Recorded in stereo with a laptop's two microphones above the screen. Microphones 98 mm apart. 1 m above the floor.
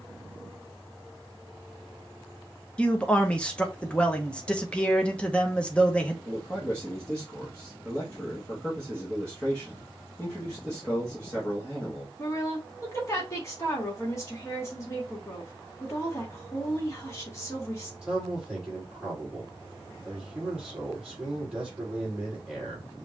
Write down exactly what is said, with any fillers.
Cube armies struck the dwellings, disappeared into them as though they had... In the progress in his discourse, the lecturer, for purposes of illustration, introduced the skulls of several animals. Marilla, look at that big star over Mister Harrison's maple grove, with all that holy hush of silvery... Some will think it improbable that a human soul, swinging desperately in mid-air,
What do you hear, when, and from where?
2.8 s a man speaking: 10° left (ahead or behind), 0.7 m
6.2 s a man speaking: 10° left (ahead or behind), 1.2 m
12.2 s a woman speaking: 30° left (ahead or behind), 1.4 m
18.0 s a man speaking: 10° right (ahead or behind), 2.5 m